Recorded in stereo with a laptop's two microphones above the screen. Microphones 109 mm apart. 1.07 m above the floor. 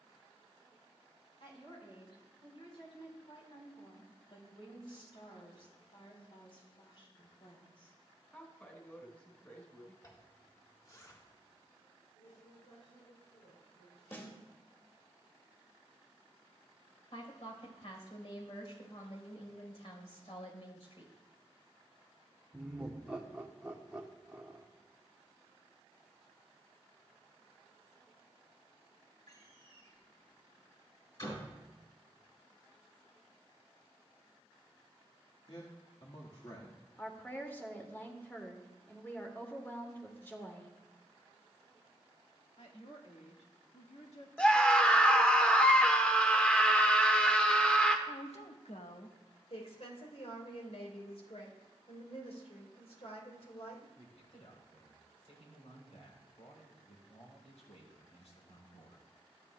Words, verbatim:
At your age, was your judgment quite unformed when winged stars, fireflies flashed and flares? Cockfighting odor seems praiseworthy. Five o'clock had passed when they emerged upon the New England town's stolid main street. Yet among friends, our prayers are at length heard, and we are overwhelmed with joy. At your age, with your judgment... Oh, don't go. The expense of the Army and Navy was great, and the ministry is striving to lighten. We picked it up, and taking him on deck, brought it with all its weight against the front quarter.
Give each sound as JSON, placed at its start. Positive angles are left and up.
{"t": 1.4, "sound": "a woman speaking", "side_deg": 60, "distance_m": 4.0}
{"t": 4.3, "sound": "a woman speaking", "side_deg": 55, "distance_m": 3.0}
{"t": 8.3, "sound": "a woman speaking", "side_deg": 20, "distance_m": 3.5}
{"t": 10.0, "sound": "a zipper", "side_deg": 35, "distance_m": 2.5}
{"t": 12.2, "sound": "a woman speaking", "side_deg": 80, "distance_m": 4.5}
{"t": 14.1, "sound": "a snare drum", "side_deg": 20, "distance_m": 2.0}
{"t": 17.1, "sound": "a woman speaking", "side_deg": 60, "distance_m": 4.0}
{"t": 22.5, "sound": "laughter", "side_deg": -10, "distance_m": 0.8}
{"t": 29.3, "sound": "a door slam", "side_deg": 40, "distance_m": 5.0}
{"t": 35.5, "sound": "a man speaking", "side_deg": 55, "distance_m": 1.6}
{"t": 37.0, "sound": "a woman speaking", "side_deg": 20, "distance_m": 2.0}
{"t": 42.6, "sound": "a woman speaking", "side_deg": 75, "distance_m": 1.5}
{"t": 44.4, "sound": "a scream", "side_deg": 10, "distance_m": 0.9}
{"t": 48.1, "sound": "a woman speaking", "side_deg": 80, "distance_m": 1.2}
{"t": 49.5, "sound": "a woman speaking", "side_deg": 75, "distance_m": 3.5}
{"t": 54.0, "sound": "a man speaking", "side_deg": 85, "distance_m": 3.5}